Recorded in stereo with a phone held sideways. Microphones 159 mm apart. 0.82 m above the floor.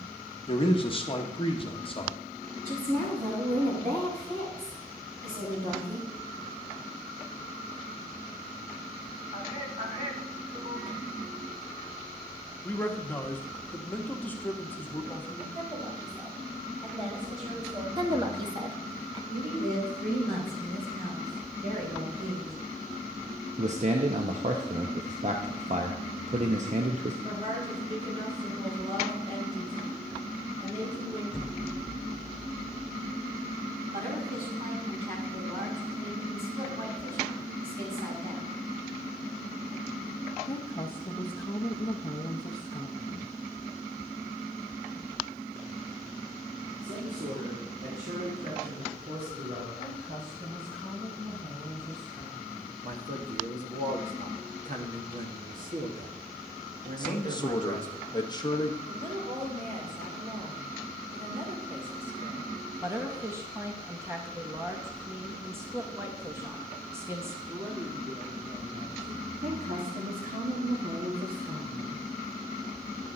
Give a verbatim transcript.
There is a slight breeze outside. Just now, though, we're in a bad fix. Is anybody? We recognized that mental disturbances were often... Then the monkey said. We lived three months in this house, very well pleased. He was standing on the hearthrug with his back to the fire, putting his hand into his... Her heart is big enough to hold love and duty, and into winter. Whatever fish plant we tackled a large clean and split whitefish, skin side down. That castle was common in the Highlands of Scotland. Same sort of, and surely kept in the course of the road. That castle was common in the Highlands of Scotland. My foot deal was water spot, kind of England and sealed them. Some disorder that surely... The little old man sat alone in another place of spring. Whatever fish plank and tackled a large, clean, and split whitefish on it. Skins... That custom is common in the Highlands of Scotland.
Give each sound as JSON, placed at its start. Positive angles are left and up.
{"t": 0.5, "sound": "a man speaking", "side_deg": 35, "distance_m": 1.2}
{"t": 2.6, "sound": "a woman speaking", "side_deg": -65, "distance_m": 4.0}
{"t": 9.3, "sound": "a man speaking", "side_deg": -45, "distance_m": 2.5}
{"t": 12.6, "sound": "a man speaking", "side_deg": 10, "distance_m": 1.0}
{"t": 15.5, "sound": "a woman speaking", "side_deg": -60, "distance_m": 3.5}
{"t": 18.0, "sound": "a woman speaking", "side_deg": -30, "distance_m": 1.2}
{"t": 19.3, "sound": "a woman speaking", "side_deg": -75, "distance_m": 3.5}
{"t": 23.6, "sound": "a man speaking", "side_deg": -50, "distance_m": 0.7}
{"t": 27.2, "sound": "a woman speaking", "side_deg": -40, "distance_m": 4.5}
{"t": 31.3, "sound": "an explosion", "side_deg": -5, "distance_m": 1.3}
{"t": 33.9, "sound": "a woman speaking", "side_deg": -75, "distance_m": 4.5}
{"t": 40.5, "sound": "a woman speaking", "side_deg": 25, "distance_m": 0.8}
{"t": 46.8, "sound": "a man speaking", "side_deg": -70, "distance_m": 2.5}
{"t": 49.8, "sound": "a woman speaking", "side_deg": -85, "distance_m": 3.5}
{"t": 52.8, "sound": "a man speaking", "side_deg": -60, "distance_m": 1.2}
{"t": 57.0, "sound": "a man speaking", "side_deg": 25, "distance_m": 0.9}
{"t": 58.9, "sound": "a woman speaking", "side_deg": -55, "distance_m": 2.0}
{"t": 62.8, "sound": "a woman speaking", "side_deg": -15, "distance_m": 1.1}
{"t": 67.5, "sound": "a man speaking", "side_deg": -40, "distance_m": 2.5}
{"t": 69.4, "sound": "a woman speaking", "side_deg": -65, "distance_m": 1.5}